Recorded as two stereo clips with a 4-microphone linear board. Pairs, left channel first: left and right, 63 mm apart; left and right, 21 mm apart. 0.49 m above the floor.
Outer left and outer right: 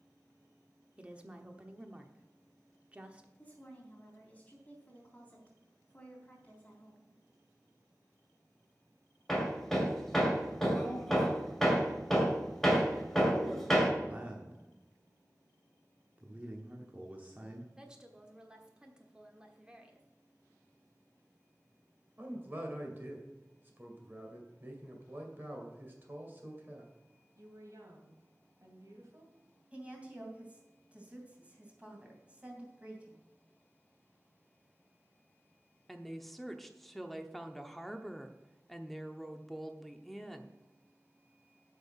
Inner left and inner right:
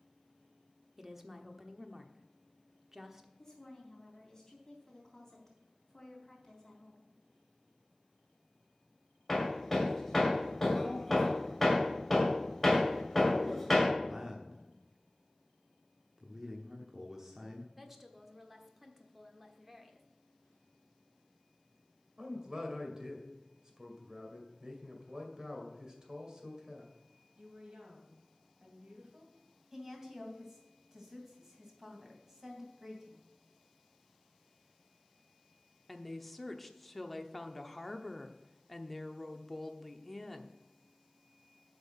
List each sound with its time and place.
1.0 s a woman speaking: 20° right (ahead or behind), 1.0 m
3.4 s a woman speaking: 25° left (ahead or behind), 3.5 m
9.3 s hammering: 5° left (ahead or behind), 2 m
14.0 s a man speaking: 25° right (ahead or behind), 1.2 m
17.8 s a woman speaking: 10° right (ahead or behind), 1.4 m
22.2 s a man speaking: 30° right (ahead or behind), 2.5 m
27.4 s a woman speaking: 55° right (ahead or behind), 3 m
29.7 s a woman speaking: 20° right (ahead or behind), 2.5 m
35.9 s a woman speaking: 5° left (ahead or behind), 0.8 m